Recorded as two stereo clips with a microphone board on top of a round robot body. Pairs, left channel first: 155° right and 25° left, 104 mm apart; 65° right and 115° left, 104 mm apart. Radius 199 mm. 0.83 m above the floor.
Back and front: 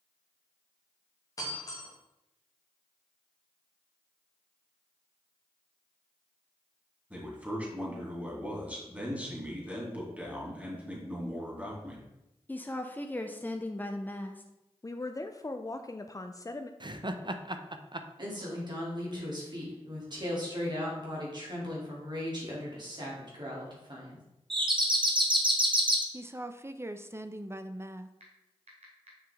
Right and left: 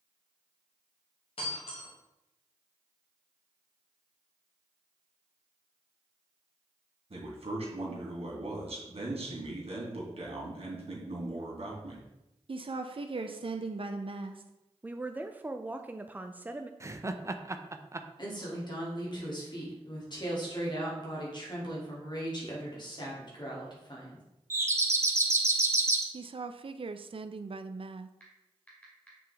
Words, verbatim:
They would first wonder who I was, then see me, then look down and think no more about me. He saw a figure standing by the mast. We were therefore walking upon sediment. Instantly, Don leaped to his feet, and with tail straight out and body trembling from rage, he uttered a savage growl of defiance. He saw a figure standing by the mast.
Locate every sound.
1.4 s breaking glass: 100° right, 1.7 m
7.1 s a man speaking: 100° left, 2.5 m
12.5 s a woman speaking: 130° left, 0.7 m
14.8 s a woman speaking: 175° left, 0.6 m
16.8 s laughter: 55° left, 0.8 m
18.2 s a woman speaking: 20° right, 2.5 m
24.5 s a doorbell: 50° left, 1.3 m
26.1 s a woman speaking: 85° left, 0.5 m
28.2 s typing on a keyboard: 10° left, 1.9 m